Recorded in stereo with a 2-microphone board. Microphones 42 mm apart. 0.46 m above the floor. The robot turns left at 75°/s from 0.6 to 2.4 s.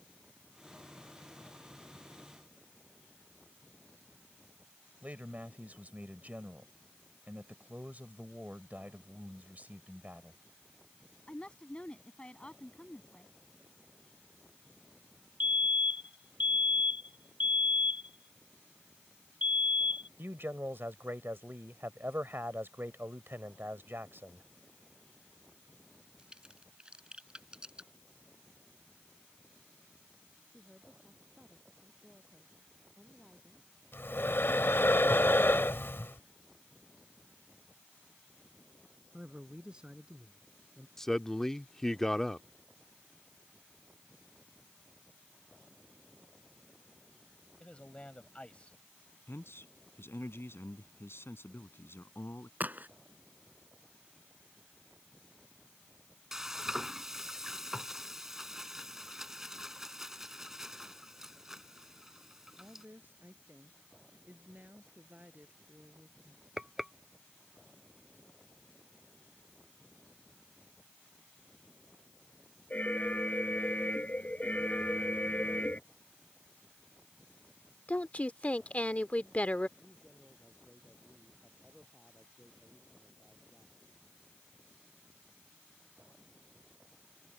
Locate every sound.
5.0 s a man speaking: 40° right (ahead or behind)
11.3 s a woman speaking: 25° left (ahead or behind)
15.4 s a fire alarm: 35° right (ahead or behind)
20.2 s a man speaking: 60° right (ahead or behind)
26.2 s a crack: 20° right (ahead or behind)
30.5 s a woman speaking: 25° right (ahead or behind)
33.9 s breathing: 65° left (ahead or behind)
39.1 s a man speaking: 25° right (ahead or behind)
41.0 s a man speaking: 10° left (ahead or behind)
47.6 s a man speaking: 25° left (ahead or behind)
49.3 s a man speaking: 70° left (ahead or behind)
52.6 s a crack: 40° right (ahead or behind)
56.3 s frying: 10° right (ahead or behind)
62.6 s a woman speaking: 45° right (ahead or behind)
66.6 s frying: 10° right (ahead or behind)
72.7 s an alarm: 35° left (ahead or behind)
77.9 s a woman speaking: 35° left (ahead or behind)
79.8 s a man speaking: 20° right (ahead or behind)